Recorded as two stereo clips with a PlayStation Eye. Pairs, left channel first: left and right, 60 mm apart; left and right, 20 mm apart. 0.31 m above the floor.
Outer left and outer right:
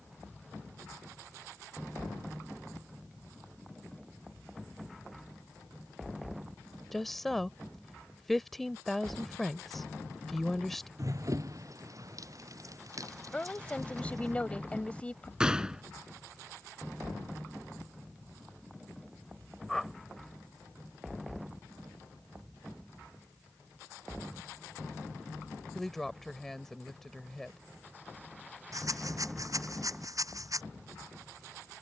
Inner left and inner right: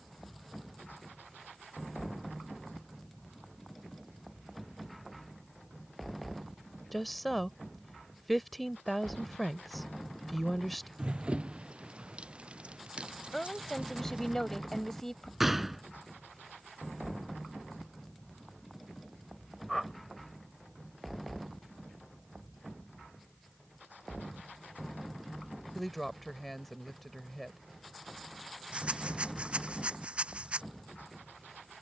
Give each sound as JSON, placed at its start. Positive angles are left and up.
{"t": 6.9, "sound": "a woman speaking", "side_deg": 5}
{"t": 11.0, "sound": "running footsteps", "side_deg": -60}
{"t": 13.3, "sound": "a woman speaking", "side_deg": 20}
{"t": 15.4, "sound": "a gunshot", "side_deg": -15}
{"t": 19.7, "sound": "a whoosh", "side_deg": 5}
{"t": 25.8, "sound": "a woman speaking", "side_deg": 5}
{"t": 28.7, "sound": "a rattle", "side_deg": -65}